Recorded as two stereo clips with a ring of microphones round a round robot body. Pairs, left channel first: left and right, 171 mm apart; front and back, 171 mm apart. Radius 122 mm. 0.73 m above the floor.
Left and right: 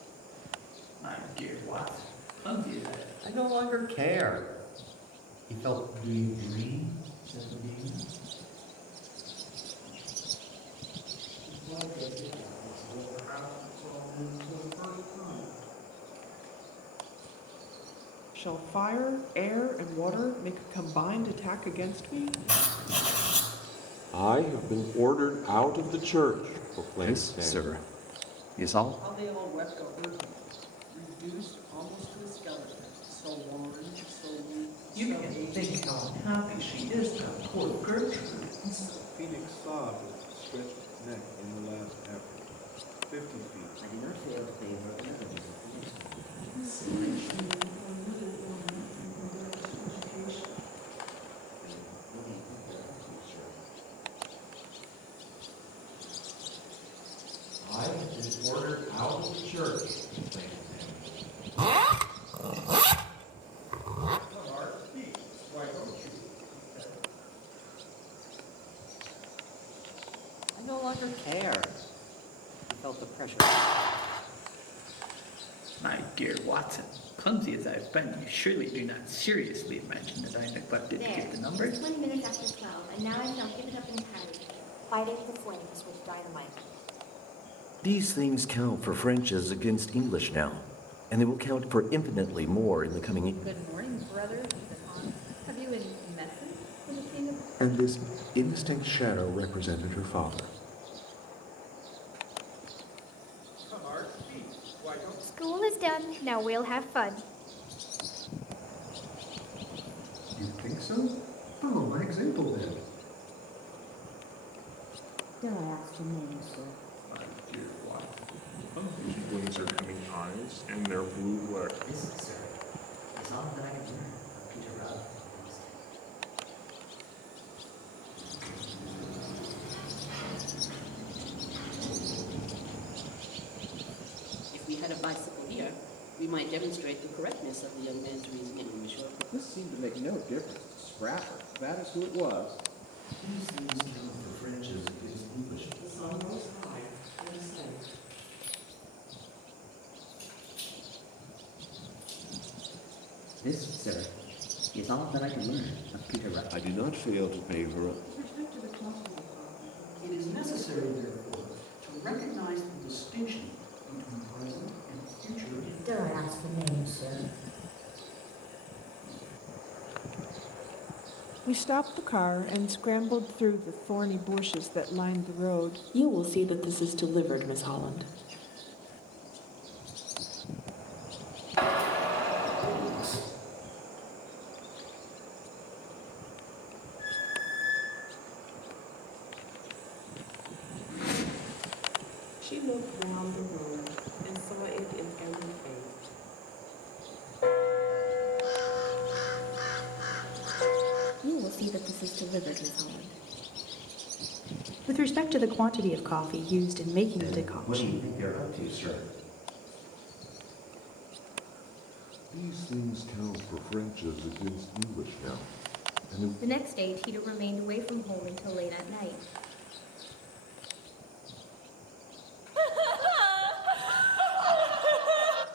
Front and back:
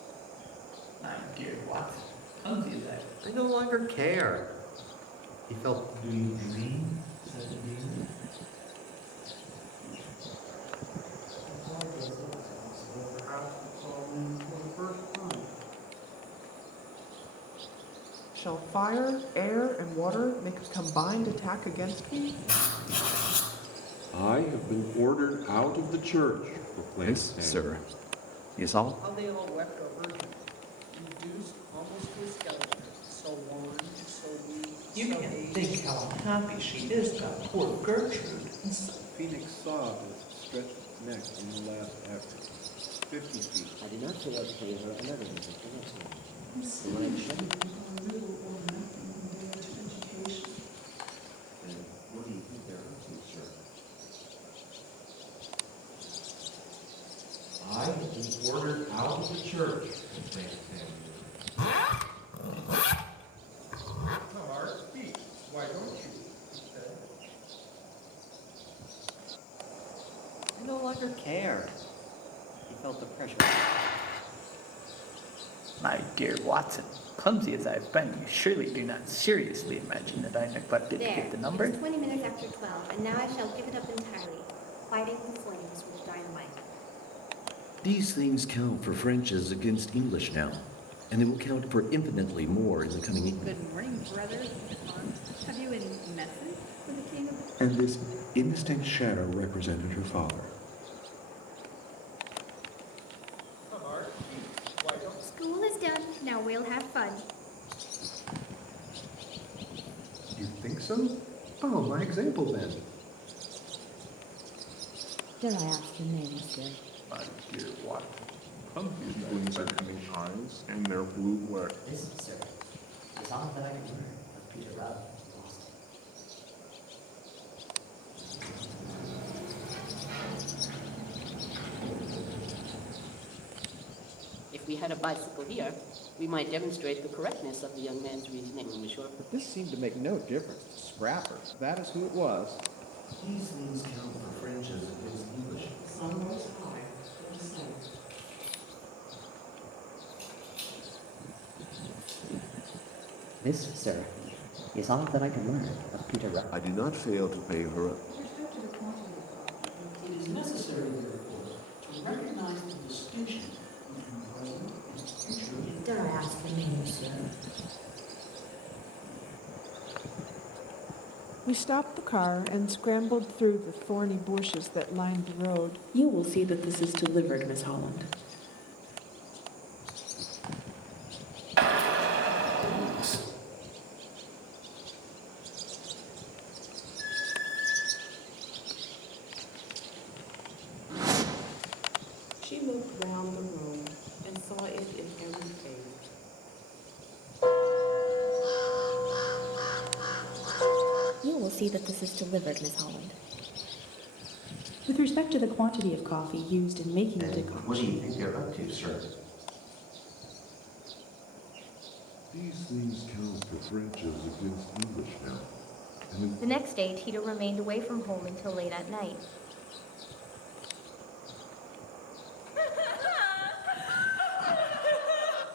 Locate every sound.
1.0 s a man speaking: 150° left, 6 m
3.2 s a man speaking: 150° right, 1.4 m
5.9 s a man speaking: 90° left, 5.5 m
11.5 s a man speaking: 145° left, 7.5 m
13.1 s a man speaking: 100° left, 6.5 m
18.4 s a woman speaking: 60° left, 1.2 m
22.5 s writing: 40° left, 5 m
24.1 s a man speaking: 20° left, 1.0 m
27.0 s a man speaking: 50° left, 0.6 m
29.0 s a woman speaking: 150° right, 1.9 m
35.0 s a woman speaking: 140° left, 3.5 m
39.0 s a man speaking: 175° left, 1.6 m
43.8 s a man speaking: 120° left, 1.4 m
46.5 s a woman speaking: 165° left, 5 m
51.6 s a man speaking: 105° left, 10 m
57.6 s a man speaking: 145° left, 6 m
61.6 s a zipper: 30° right, 0.8 m
64.3 s a woman speaking: 155° left, 3.5 m
70.5 s a man speaking: 40° left, 1.1 m
73.4 s an explosion: 25° left, 1.0 m
75.8 s a man speaking: 110° left, 1.3 m
81.0 s a woman speaking: 145° left, 2 m
84.9 s a woman speaking: 35° left, 2 m
87.8 s a man speaking: 15° left, 1.0 m
93.4 s a woman speaking: 145° right, 1.0 m
97.6 s a man speaking: 35° left, 1.3 m
103.7 s a woman speaking: 55° left, 3.5 m
105.2 s a woman speaking: 5° left, 1.0 m
110.4 s a man speaking: 100° left, 2.0 m
115.4 s a woman speaking: 155° left, 0.8 m
117.1 s a man speaking: 95° left, 1.5 m
119.1 s a man speaking: 175° right, 0.9 m
121.8 s a man speaking: 120° left, 6.5 m
128.2 s a sliding door: 150° left, 3 m
134.5 s a woman speaking: 80° left, 1.9 m
139.2 s a man speaking: 140° left, 0.8 m
143.2 s a man speaking: 75° left, 7 m
145.8 s a woman speaking: 125° left, 7.5 m
148.1 s keys jangling: 95° left, 6.5 m
153.4 s a man speaking: 130° left, 1.0 m
156.5 s a man speaking: 70° left, 0.9 m
158.1 s a woman speaking: 130° left, 10 m
160.0 s a man speaking: 55° left, 5.5 m
165.8 s a woman speaking: 175° right, 3.5 m
171.5 s a woman speaking: 45° left, 0.5 m
175.9 s a woman speaking: 35° left, 1.3 m
181.6 s a drill: 170° left, 2.0 m
187.0 s a squeak: 75° left, 5 m
190.9 s a whoosh: 110° left, 0.6 m
192.4 s a woman speaking: 50° left, 2.5 m
197.4 s a bell: 65° left, 1.1 m
201.2 s a woman speaking: 135° left, 0.9 m
204.9 s a woman speaking: 5° left, 0.8 m
207.2 s a man speaking: 95° left, 7 m
212.3 s a man speaking: 20° left, 1.1 m
216.4 s a woman speaking: 85° left, 1.3 m
222.6 s laughter: 35° right, 0.8 m